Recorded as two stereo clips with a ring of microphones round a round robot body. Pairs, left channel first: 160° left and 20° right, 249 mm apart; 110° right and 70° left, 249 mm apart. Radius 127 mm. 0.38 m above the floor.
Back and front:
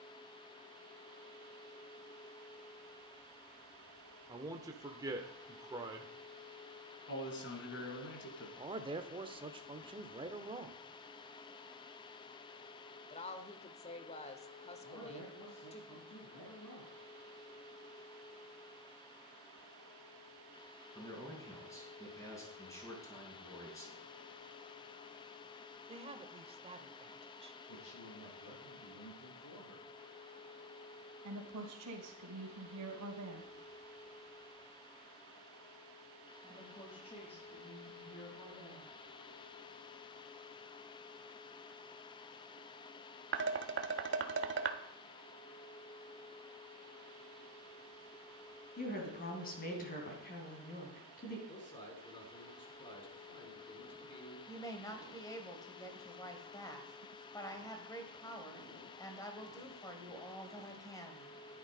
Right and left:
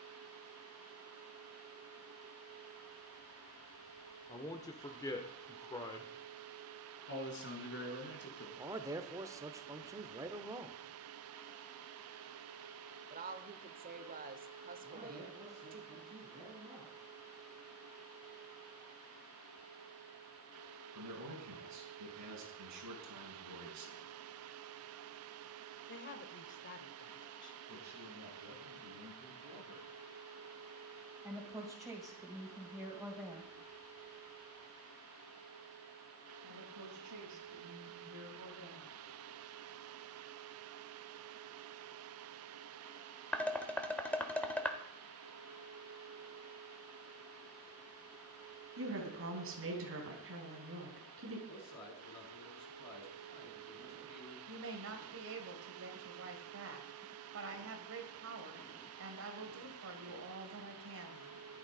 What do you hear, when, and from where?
4.3 s a man speaking: 70° right, 1.1 m
7.1 s a man speaking: 160° right, 3.5 m
8.6 s a man speaking: 10° left, 1.0 m
13.1 s a woman speaking: 105° left, 1.1 m
14.8 s a man speaking: 130° left, 3.5 m
20.9 s a man speaking: 80° left, 5 m
25.9 s a woman speaking: 85° right, 1.2 m
27.7 s a man speaking: 120° left, 8.5 m
31.2 s a woman speaking: 20° right, 2.5 m
36.4 s a woman speaking: 90° left, 9 m
43.3 s dishes clattering: 30° right, 1.0 m
48.8 s a woman speaking: 105° left, 3.5 m
51.5 s a man speaking: 135° right, 5.5 m
54.5 s a woman speaking: 85° left, 2.5 m